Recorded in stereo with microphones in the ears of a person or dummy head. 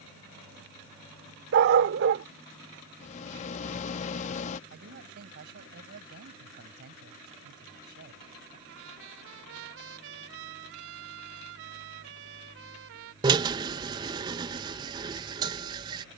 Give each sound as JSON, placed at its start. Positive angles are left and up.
{"t": 1.5, "sound": "a dog barking", "side_deg": -50}
{"t": 3.0, "sound": "a rattle", "side_deg": 45}
{"t": 4.7, "sound": "a man speaking", "side_deg": -50}
{"t": 8.7, "sound": "a trumpet", "side_deg": -70}
{"t": 13.2, "sound": "a drill", "side_deg": -20}